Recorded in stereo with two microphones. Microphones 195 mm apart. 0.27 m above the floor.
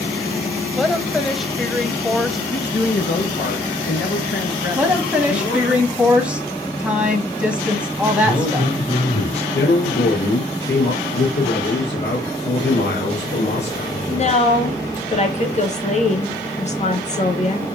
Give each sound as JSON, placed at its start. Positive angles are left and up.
{"t": 0.8, "sound": "a woman speaking", "side_deg": 0, "distance_m": 1.2}
{"t": 2.5, "sound": "a man speaking", "side_deg": 65, "distance_m": 3.0}
{"t": 4.8, "sound": "a woman speaking", "side_deg": -5, "distance_m": 2.0}
{"t": 8.2, "sound": "a man speaking", "side_deg": 35, "distance_m": 3.0}
{"t": 9.5, "sound": "a man speaking", "side_deg": 65, "distance_m": 4.5}
{"t": 14.1, "sound": "a woman speaking", "side_deg": 35, "distance_m": 3.0}